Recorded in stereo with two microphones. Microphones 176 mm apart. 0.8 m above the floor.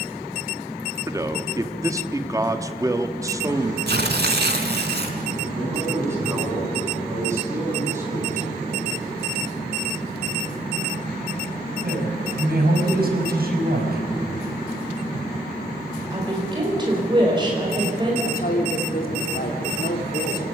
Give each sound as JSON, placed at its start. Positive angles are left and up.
{"t": 1.1, "sound": "a man speaking", "side_deg": -20, "distance_m": 1.4}
{"t": 3.9, "sound": "tearing paper", "side_deg": -75, "distance_m": 2.5}
{"t": 5.5, "sound": "a man speaking", "side_deg": -15, "distance_m": 8.5}
{"t": 11.8, "sound": "a man speaking", "side_deg": -65, "distance_m": 5.5}
{"t": 16.1, "sound": "a woman speaking", "side_deg": -25, "distance_m": 4.5}
{"t": 18.2, "sound": "a woman speaking", "side_deg": 60, "distance_m": 2.0}